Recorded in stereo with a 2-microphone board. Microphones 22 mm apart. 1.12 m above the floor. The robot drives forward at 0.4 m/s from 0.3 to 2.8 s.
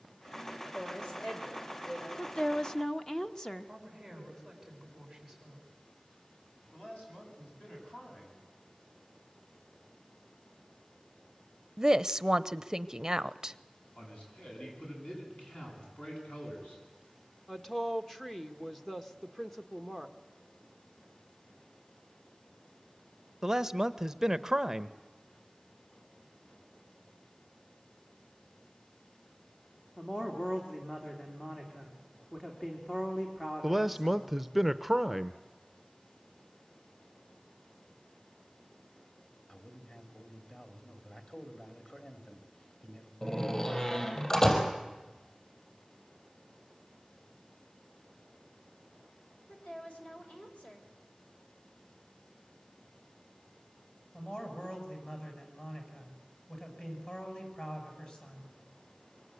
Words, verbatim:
Chorus Edward. But there was no answer. Barbara Hare reflected before she spoke. The last month has been a crime. This wanted thinking out. On his head he put a knitted cap of bright colors. A tall tree was thus the principal mark. The last month has been a crime. A more worldly mother than Monica would have been thoroughly proud. The last month has been a crime. I wouldn't have believed Dallas, no, but I told her about it for anything. He never... But there was no answer. A more worldly mother than Monica would have been thoroughly proud of her son.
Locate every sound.
0.7 s a woman speaking: 45° left (ahead or behind), 5 m; by 2.1 s 40° left (ahead or behind), 5.5 m
2.2 s a woman speaking: 35° left (ahead or behind), 0.8 m; by 3.7 s 25° left (ahead or behind), 1.0 m
3.7 s a woman speaking: 5° left (ahead or behind), 8 m
6.7 s a man speaking: 75° left (ahead or behind), 8.5 m
11.8 s a woman speaking: 25° right (ahead or behind), 0.6 m
13.9 s a man speaking: 80° left, 9 m
17.5 s a woman speaking: 15° left (ahead or behind), 1.5 m
23.4 s a man speaking: 20° right (ahead or behind), 0.8 m
30.0 s a man speaking: 30° left (ahead or behind), 3 m
33.6 s a man speaking: 5° right (ahead or behind), 0.7 m
39.5 s a man speaking: 50° left (ahead or behind), 3.5 m
43.2 s a door slam: 30° left (ahead or behind), 5 m
49.5 s a woman speaking: 70° left (ahead or behind), 4 m
54.1 s a man speaking: 60° left (ahead or behind), 6.5 m